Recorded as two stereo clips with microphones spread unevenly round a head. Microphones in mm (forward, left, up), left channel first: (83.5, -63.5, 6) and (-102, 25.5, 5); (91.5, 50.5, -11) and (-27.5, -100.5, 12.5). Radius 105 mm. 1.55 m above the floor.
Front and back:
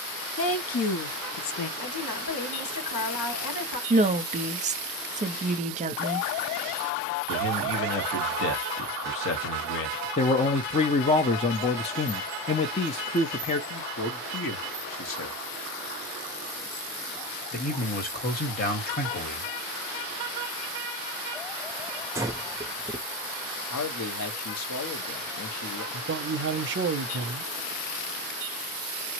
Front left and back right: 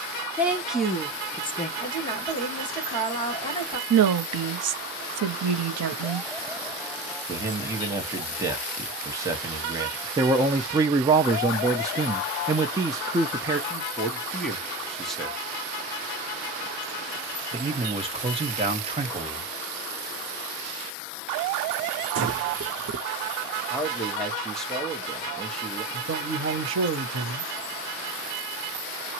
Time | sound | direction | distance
0.4 | a woman speaking | 45° right | 1.2 m
1.8 | a woman speaking | 15° right | 1.9 m
3.9 | a woman speaking | 145° right | 0.7 m
7.3 | a man speaking | 55° right | 1.5 m
10.2 | a man speaking | 70° right | 0.6 m
13.7 | a man speaking | 40° right | 0.9 m
17.5 | a man speaking | 70° right | 1.2 m
22.1 | breathing | 130° right | 0.6 m
23.7 | a man speaking | 35° right | 0.8 m
25.9 | a man speaking | 170° right | 0.5 m